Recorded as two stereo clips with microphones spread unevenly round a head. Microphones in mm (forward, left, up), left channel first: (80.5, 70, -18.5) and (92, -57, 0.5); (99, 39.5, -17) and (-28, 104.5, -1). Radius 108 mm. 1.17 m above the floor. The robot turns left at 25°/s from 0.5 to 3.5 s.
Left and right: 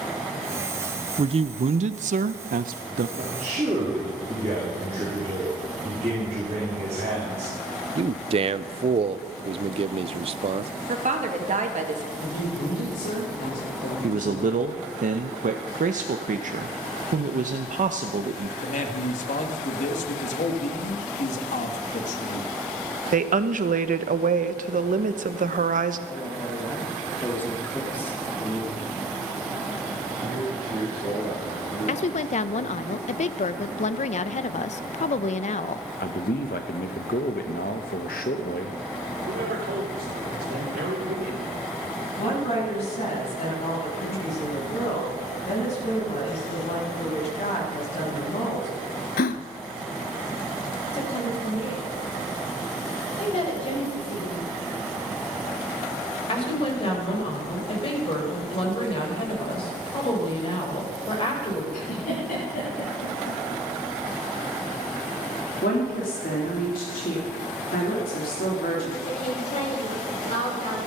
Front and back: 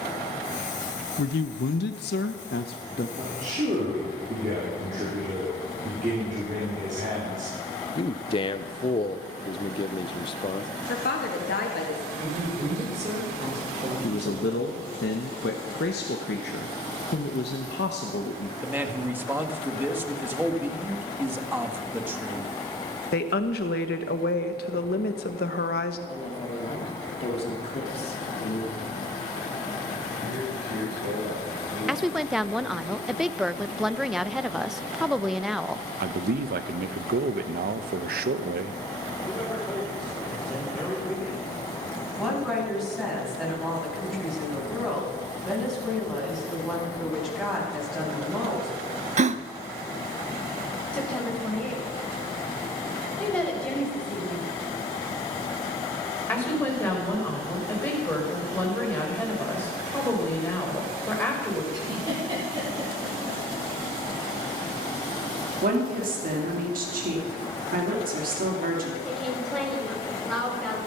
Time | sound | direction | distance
1.2 | a man speaking | 35° right | 0.5 m
3.2 | a man speaking | 140° right | 3.5 m
8.0 | a man speaking | 55° right | 0.5 m
10.9 | a woman speaking | 55° right | 2 m
12.2 | a man speaking | 115° left | 5 m
14.0 | a man speaking | 65° right | 0.7 m
18.6 | a man speaking | 75° left | 1.7 m
23.1 | a woman speaking | 65° right | 0.9 m
26.1 | a man speaking | 20° left | 2 m
30.1 | a man speaking | 150° left | 4 m
31.9 | a woman speaking | 65° left | 0.7 m
36.0 | a man speaking | 140° left | 0.7 m
39.3 | a man speaking | 115° right | 3.5 m
42.2 | a woman speaking | 65° left | 7 m
49.2 | a gasp | 110° left | 0.6 m
50.9 | a woman speaking | 55° left | 5.5 m
56.3 | a woman speaking | 50° left | 5.5 m
61.7 | a giggle | 95° left | 8 m
65.6 | a woman speaking | 135° left | 3 m
69.0 | a woman speaking | 60° left | 7 m